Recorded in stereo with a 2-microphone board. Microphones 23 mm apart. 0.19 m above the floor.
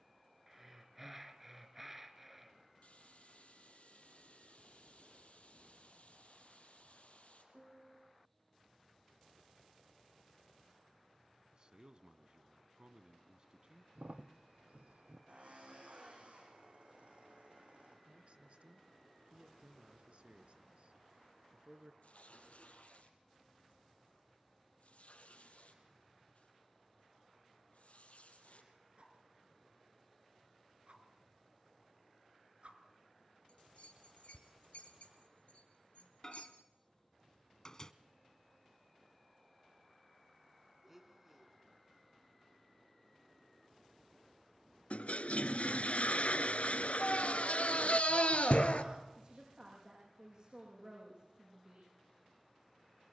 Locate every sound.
0.5 s breathing: 15° right (ahead or behind), 2.5 m
2.8 s frying: 65° left (ahead or behind), 6 m
7.5 s a piano: 10° right (ahead or behind), 3 m
11.5 s a man speaking: 40° right (ahead or behind), 1.2 m
13.9 s a crack: 80° right, 1.6 m
15.3 s a drill: 65° right (ahead or behind), 9.5 m
18.1 s a man speaking: 55° right (ahead or behind), 2.5 m
22.0 s tearing paper: 65° left (ahead or behind), 5 m
29.0 s a whoosh: 50° right (ahead or behind), 3 m
33.5 s a bell: 65° left (ahead or behind), 3.5 m
36.2 s a microwave: 30° left (ahead or behind), 1.3 m
40.8 s a blender: 10° right (ahead or behind), 2.0 m
44.9 s a toilet flushing: 75° left (ahead or behind), 0.6 m
47.0 s a scream: 70° left (ahead or behind), 3 m
49.2 s a woman speaking: 40° right (ahead or behind), 9 m